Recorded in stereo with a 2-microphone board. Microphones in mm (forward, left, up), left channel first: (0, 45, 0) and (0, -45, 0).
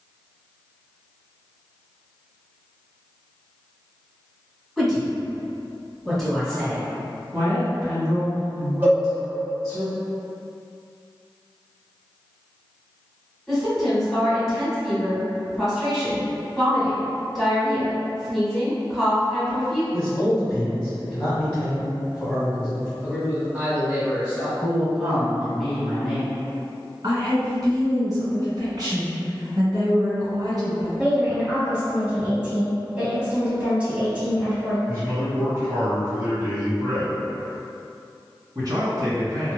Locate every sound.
4.8 s a woman speaking: centre (ahead or behind), 1.5 m
7.3 s a woman speaking: 40° right (ahead or behind), 1.7 m
8.8 s a cowbell: 20° right (ahead or behind), 1.3 m
13.5 s a woman speaking: centre (ahead or behind), 1.3 m
19.9 s a man speaking: 10° left (ahead or behind), 1.4 m
23.0 s a man speaking: 20° right (ahead or behind), 1.8 m
24.6 s a man speaking: 5° left (ahead or behind), 1.3 m
27.0 s a woman speaking: 50° right (ahead or behind), 1.5 m
31.0 s a woman speaking: 15° right (ahead or behind), 1.1 m
34.9 s a man speaking: 35° right (ahead or behind), 1.5 m
38.5 s a man speaking: 45° right (ahead or behind), 1.8 m